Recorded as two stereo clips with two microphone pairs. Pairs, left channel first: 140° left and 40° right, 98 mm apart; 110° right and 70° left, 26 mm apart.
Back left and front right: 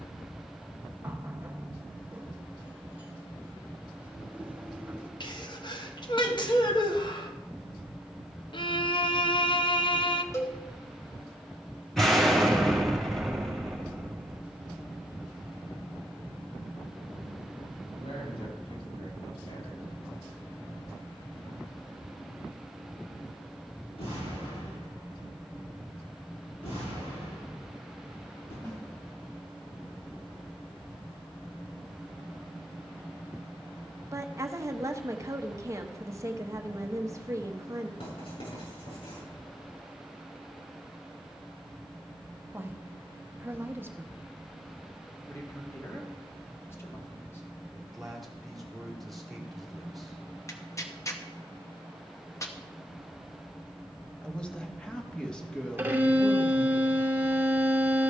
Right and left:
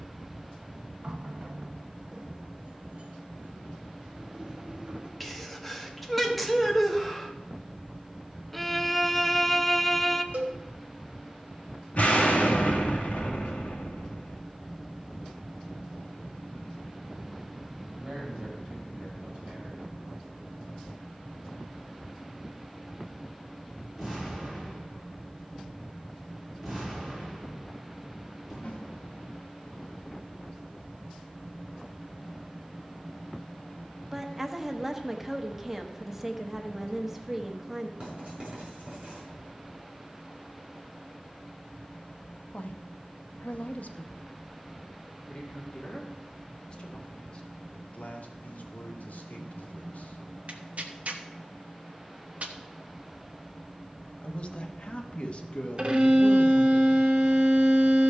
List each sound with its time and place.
1.0 s a running tap: 30° left, 1.0 m
5.2 s a sneeze: 170° left, 1.4 m
8.5 s a violin: 170° left, 0.5 m
10.3 s a cowbell: 80° left, 1.9 m
11.9 s an explosion: 135° right, 2.0 m
18.0 s a man speaking: 125° left, 6.5 m
24.0 s an explosion: 155° left, 6.5 m
28.6 s a snare drum: 150° right, 3.5 m
34.1 s a woman speaking: straight ahead, 0.9 m
38.0 s writing: 125° left, 5 m
42.5 s a woman speaking: 105° right, 0.9 m
45.3 s a man speaking: 160° right, 1.8 m
47.7 s a man speaking: 130° right, 2 m
50.5 s tearing paper: 85° left, 1.0 m
54.2 s a man speaking: 140° right, 1.2 m
55.8 s a violin: 25° left, 1.1 m